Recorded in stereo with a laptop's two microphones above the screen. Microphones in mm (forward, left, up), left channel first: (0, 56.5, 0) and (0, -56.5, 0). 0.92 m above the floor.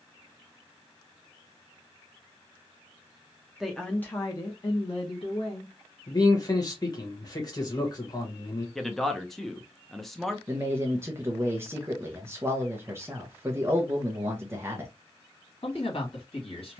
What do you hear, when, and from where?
3.6 s a woman speaking: centre (ahead or behind), 0.7 m; by 5.7 s 60° left (ahead or behind), 1.2 m
6.1 s a man speaking: 40° left (ahead or behind), 1.1 m
8.8 s a man speaking: centre (ahead or behind), 0.6 m
10.5 s a man speaking: 25° right (ahead or behind), 0.6 m
15.6 s a man speaking: 60° left (ahead or behind), 1.8 m